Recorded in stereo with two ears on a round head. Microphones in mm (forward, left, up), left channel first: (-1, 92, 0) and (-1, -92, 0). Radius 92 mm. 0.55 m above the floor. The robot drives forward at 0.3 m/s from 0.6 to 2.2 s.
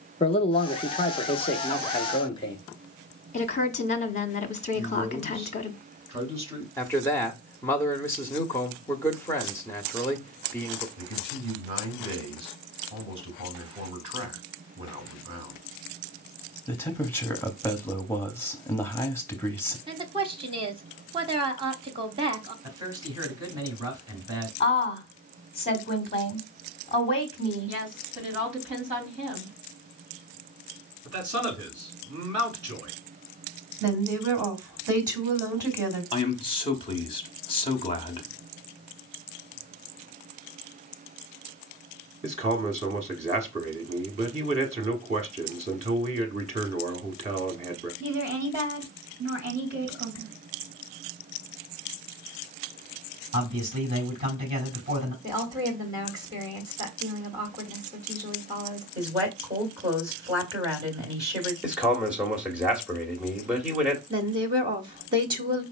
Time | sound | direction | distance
0.2 | a man speaking | 30° left (ahead or behind) | 0.6 m
3.3 | a woman speaking | 35° left (ahead or behind) | 0.8 m
4.7 | a man speaking | 30° right (ahead or behind) | 2.5 m
6.8 | a man speaking | 10° left (ahead or behind) | 0.8 m
11.0 | a man speaking | 35° right (ahead or behind) | 3 m
16.7 | a man speaking | 10° left (ahead or behind) | 0.6 m
19.9 | a woman speaking | 25° right (ahead or behind) | 0.9 m
22.6 | a man speaking | 20° right (ahead or behind) | 3 m
24.6 | a woman speaking | 30° left (ahead or behind) | 1.6 m
27.7 | a woman speaking | 40° right (ahead or behind) | 3 m
31.0 | a man speaking | 35° right (ahead or behind) | 4 m
33.8 | a woman speaking | 20° right (ahead or behind) | 2.5 m
36.1 | a man speaking | 25° left (ahead or behind) | 1.1 m
42.2 | a man speaking | 35° right (ahead or behind) | 1.3 m
48.0 | a woman speaking | 45° right (ahead or behind) | 4 m
53.3 | a man speaking | 30° right (ahead or behind) | 4 m
55.2 | a woman speaking | 15° right (ahead or behind) | 1.6 m
59.0 | a woman speaking | 20° right (ahead or behind) | 2.5 m
61.6 | a man speaking | 5° right (ahead or behind) | 1.4 m
64.1 | a woman speaking | 25° right (ahead or behind) | 1.1 m